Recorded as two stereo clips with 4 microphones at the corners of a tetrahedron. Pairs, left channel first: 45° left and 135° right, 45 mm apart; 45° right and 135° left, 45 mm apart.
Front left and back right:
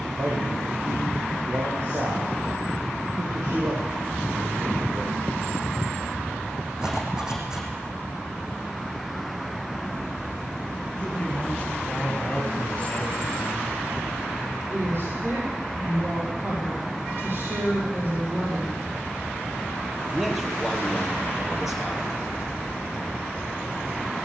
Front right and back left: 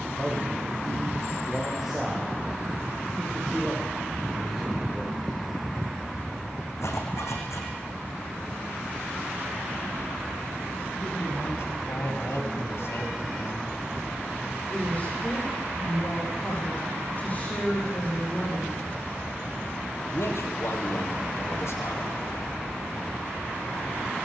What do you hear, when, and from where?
0.2 s a man speaking: 150° right, 7.5 m; by 5.1 s 130° right, 8.5 m
6.8 s a zipper: 60° right, 4.5 m
11.0 s a man speaking: 20° right, 4.5 m
14.7 s a woman speaking: 100° right, 10 m
20.1 s a man speaking: 55° right, 5.5 m